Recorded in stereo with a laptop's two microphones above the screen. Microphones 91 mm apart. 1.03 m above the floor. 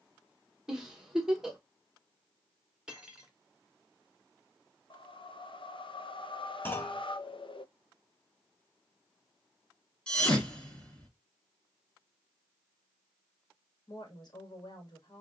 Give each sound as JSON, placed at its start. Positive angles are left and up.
{"t": 0.7, "sound": "a giggle", "side_deg": -5, "distance_m": 1.0}
{"t": 2.9, "sound": "cutlery clinking", "side_deg": -10, "distance_m": 1.3}
{"t": 4.9, "sound": "a whoosh", "side_deg": 65, "distance_m": 0.5}
{"t": 6.7, "sound": "a clunk", "side_deg": 20, "distance_m": 0.9}
{"t": 10.1, "sound": "a thud", "side_deg": 10, "distance_m": 1.8}
{"t": 13.9, "sound": "a woman speaking", "side_deg": 45, "distance_m": 1.4}